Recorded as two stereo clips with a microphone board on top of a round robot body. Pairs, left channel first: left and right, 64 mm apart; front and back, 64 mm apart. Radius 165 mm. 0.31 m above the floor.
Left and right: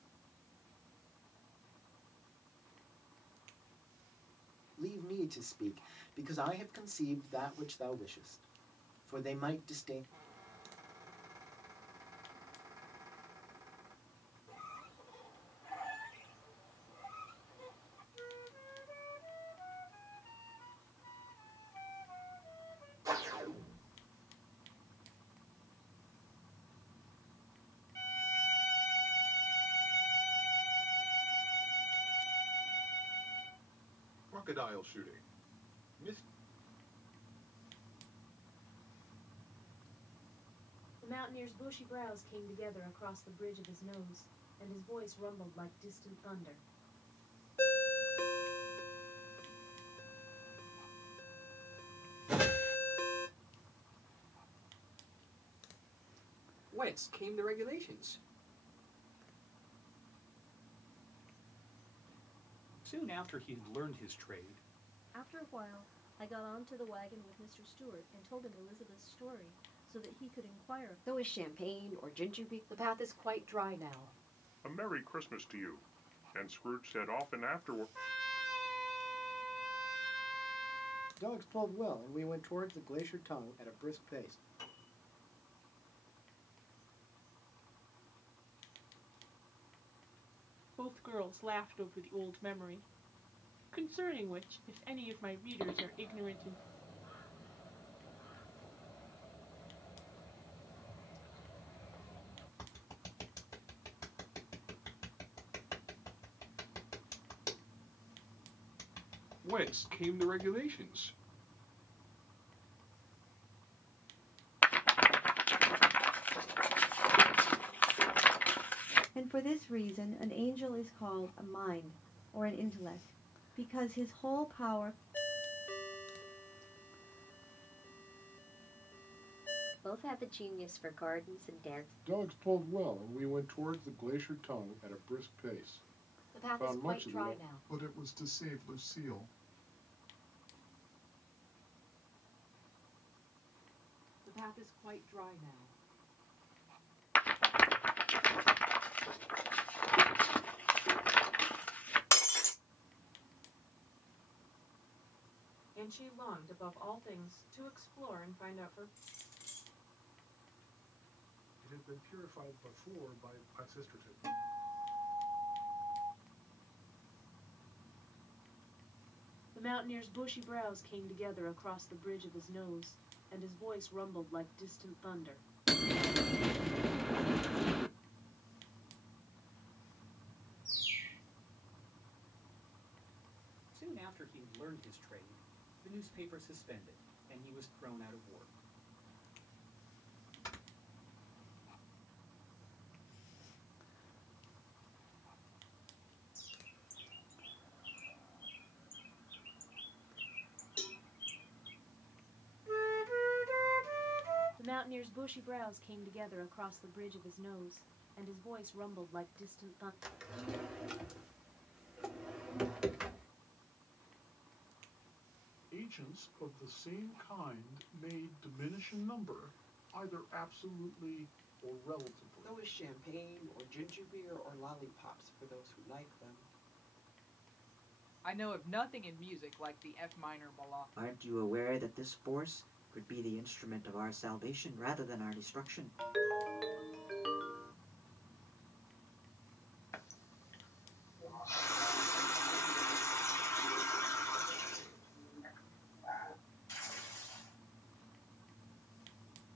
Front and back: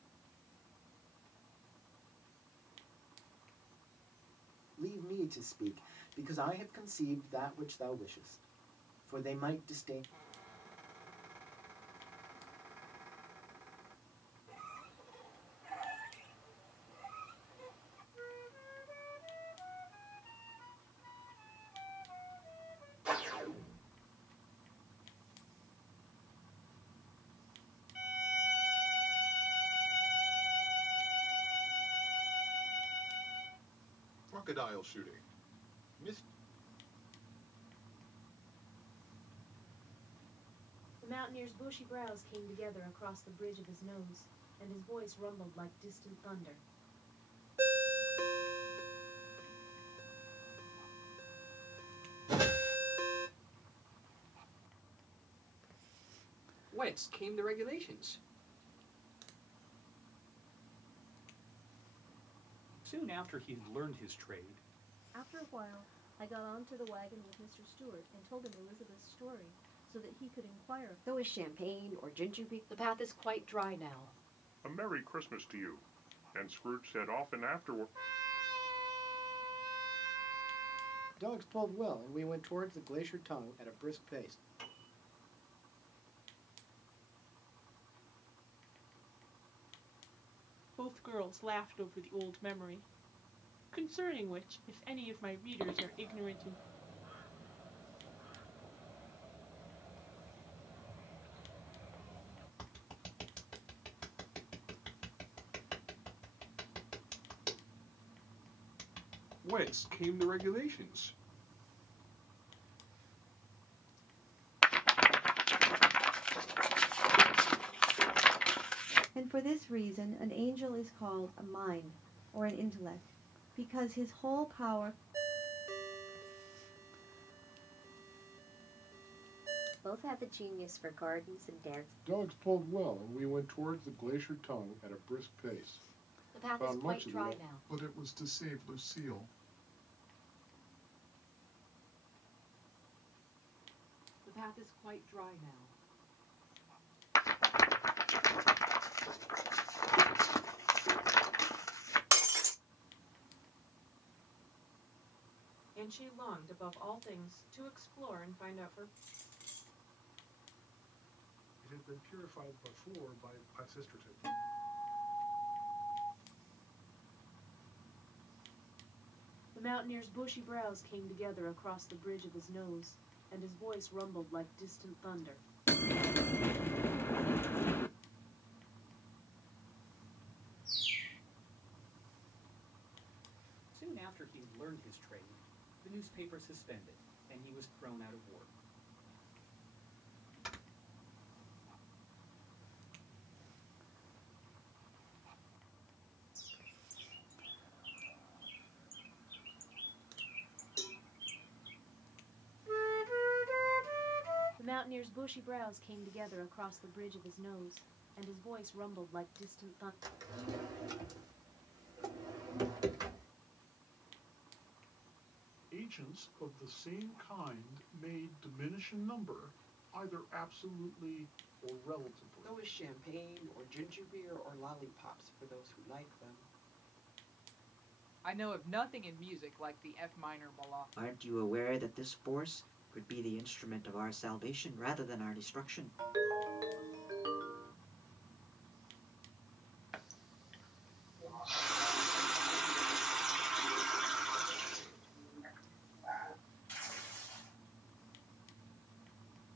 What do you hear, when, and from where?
4.8 s a man speaking: 175° left, 1.8 m
10.1 s a squeak: 115° right, 1.9 m
14.5 s a squeak: 95° left, 1.9 m
18.1 s a flute: 70° left, 3 m
23.1 s a whoosh: 105° right, 1.2 m
27.9 s a violin: 90° left, 2 m
34.3 s a man speaking: 100° right, 1.6 m
41.0 s a woman speaking: 70° left, 2.5 m
47.6 s a ringtone: 135° left, 0.8 m
52.3 s a whoosh: 165° right, 1.1 m
56.7 s a man speaking: 105° right, 1.5 m
62.9 s a man speaking: 130° left, 1.3 m
65.1 s a woman speaking: 170° left, 1.0 m
71.1 s a woman speaking: 145° left, 1.0 m
72.7 s a woman speaking: 75° right, 1.2 m
74.6 s a man speaking: 145° left, 0.9 m
78.0 s a trumpet: straight behind, 1.2 m
81.2 s a man speaking: 85° left, 1.1 m
84.6 s a piano: 80° left, 2.5 m
90.8 s a woman speaking: 115° right, 1.1 m
95.6 s breathing: 120° left, 1.1 m
102.6 s a clap: 75° left, 2.5 m
109.4 s a man speaking: 150° right, 1.2 m
114.6 s a rattle: 60° left, 0.6 m
119.2 s a woman speaking: 135° left, 1.0 m
125.1 s a ringtone: 145° left, 1.0 m
129.8 s a woman speaking: 150° left, 1.1 m
132.1 s a man speaking: 130° right, 1.3 m
136.3 s a woman speaking: 100° left, 2 m
137.7 s a woman speaking: 90° left, 3 m
144.3 s a woman speaking: 115° right, 1.7 m
147.2 s a rattle: 25° left, 0.5 m
152.1 s breaking glass: 135° left, 0.8 m
155.8 s a woman speaking: 75° left, 2.5 m
159.0 s keys jangling: 60° left, 1.5 m
161.6 s a man speaking: 95° right, 2.5 m
164.2 s a guitar: 55° right, 0.9 m
169.6 s a woman speaking: 40° left, 1.8 m
175.7 s a bell: 5° right, 0.5 m
180.7 s a bird: 95° right, 2.5 m
183.7 s a man speaking: 140° right, 2 m
190.4 s snoring: 90° left, 2.5 m
196.3 s a bird: 50° left, 1.5 m
200.8 s a cowbell: 25° left, 1.1 m
202.7 s a flute: 130° right, 1.1 m
204.6 s a woman speaking: 130° right, 1.0 m
210.0 s a drawer: 170° right, 0.9 m
215.7 s a man speaking: 95° left, 2.5 m
222.4 s a woman speaking: 100° left, 2 m
228.2 s a woman speaking: 125° left, 0.9 m
231.0 s a man speaking: 85° right, 2.0 m
236.0 s a ringtone: straight behind, 1.0 m
239.9 s a running tap: 100° left, 0.8 m
246.7 s tearing paper: 65° left, 2.5 m